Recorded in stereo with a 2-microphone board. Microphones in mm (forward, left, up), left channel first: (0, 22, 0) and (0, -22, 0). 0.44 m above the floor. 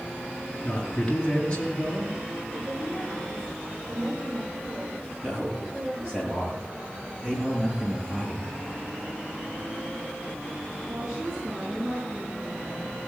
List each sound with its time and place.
0.6 s a man speaking: 15° left (ahead or behind), 5.5 m
2.5 s a woman speaking: 45° right (ahead or behind), 8.5 m
5.2 s a man speaking: 20° right (ahead or behind), 7.5 m
10.9 s a woman speaking: 30° right (ahead or behind), 7 m